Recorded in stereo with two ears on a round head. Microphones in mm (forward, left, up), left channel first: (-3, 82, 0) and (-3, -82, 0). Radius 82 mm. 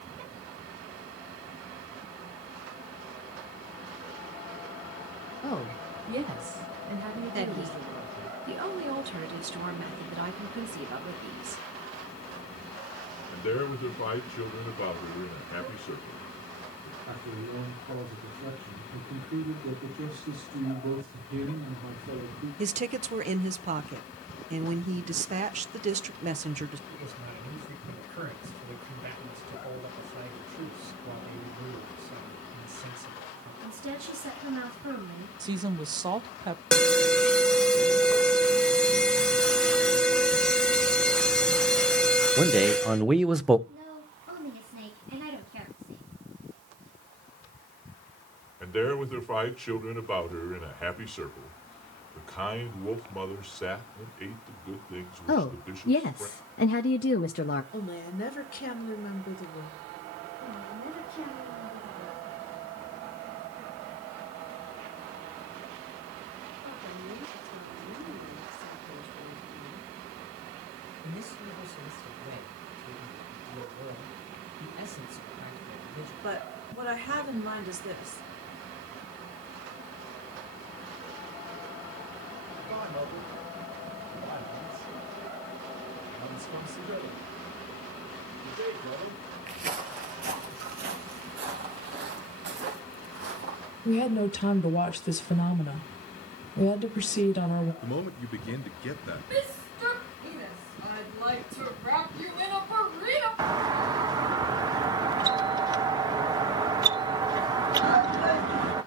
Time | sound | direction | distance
5.4 | a woman speaking | 25° left (ahead or behind) | 1.3 m
7.3 | a woman speaking | 65° right (ahead or behind) | 2.5 m
13.3 | a man speaking | 65° left (ahead or behind) | 1.1 m
17.1 | a man speaking | 75° right (ahead or behind) | 3.5 m
22.6 | a woman speaking | 40° right (ahead or behind) | 0.9 m
26.9 | a man speaking | 55° right (ahead or behind) | 4.5 m
33.6 | a woman speaking | 85° right | 3 m
35.4 | a woman speaking | 25° right (ahead or behind) | 0.5 m
36.7 | an alarm | 5° left (ahead or behind) | 0.5 m
42.4 | a man speaking | 5° right (ahead or behind) | 0.7 m
43.7 | a woman speaking | 70° right (ahead or behind) | 3.5 m
48.6 | a man speaking | centre (ahead or behind) | 2 m
55.3 | a woman speaking | 55° left (ahead or behind) | 0.7 m
57.7 | a woman speaking | 50° left (ahead or behind) | 1.5 m
60.4 | a woman speaking | 85° right | 8 m
66.6 | a woman speaking | 85° right | 6.5 m
71.0 | a man speaking | 60° right (ahead or behind) | 5.5 m
76.2 | a woman speaking | 75° right (ahead or behind) | 4 m
82.6 | a man speaking | 85° right | 7 m
89.5 | footsteps | 40° right (ahead or behind) | 2 m
93.8 | a woman speaking | 40° left (ahead or behind) | 1.3 m
97.8 | a man speaking | 70° left (ahead or behind) | 0.8 m
99.3 | a shout | 85° right | 4 m
103.4 | a doorbell | 20° right (ahead or behind) | 0.6 m
107.8 | a shout | 75° right (ahead or behind) | 3 m